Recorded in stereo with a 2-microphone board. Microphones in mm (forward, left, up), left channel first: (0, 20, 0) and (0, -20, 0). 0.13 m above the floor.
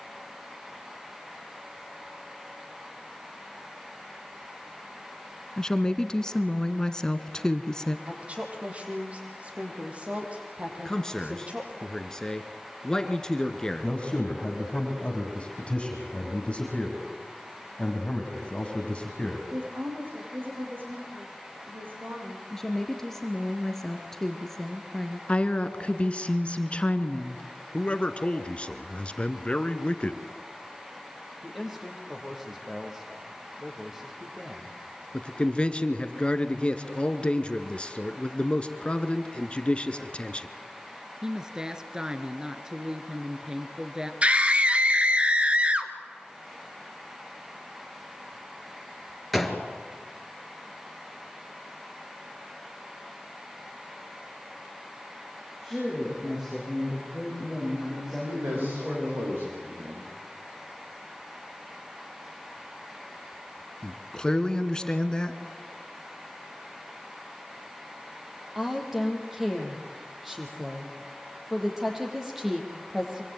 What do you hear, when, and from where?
5.6 s a woman speaking: 20° left (ahead or behind), 1.1 m
8.1 s a woman speaking: 35° right (ahead or behind), 5.5 m
10.8 s a man speaking: 15° left (ahead or behind), 1.6 m
13.8 s a man speaking: 25° left (ahead or behind), 6 m
19.5 s a woman speaking: 55° right (ahead or behind), 9 m
22.5 s a woman speaking: 10° left (ahead or behind), 2.5 m
25.3 s a woman speaking: 30° left (ahead or behind), 1.5 m
27.7 s a man speaking: 30° left (ahead or behind), 1.6 m
31.4 s a man speaking: 10° right (ahead or behind), 5 m
35.1 s a man speaking: 30° left (ahead or behind), 1.5 m
41.2 s a woman speaking: 15° right (ahead or behind), 1.5 m
44.2 s a scream: 30° right (ahead or behind), 1.7 m
49.3 s a gunshot: centre (ahead or behind), 2.5 m
55.6 s a woman speaking: 10° right (ahead or behind), 9.5 m
58.2 s a man speaking: 70° right (ahead or behind), 9.5 m
63.8 s a man speaking: 20° left (ahead or behind), 1.5 m
68.5 s a woman speaking: 5° right (ahead or behind), 5 m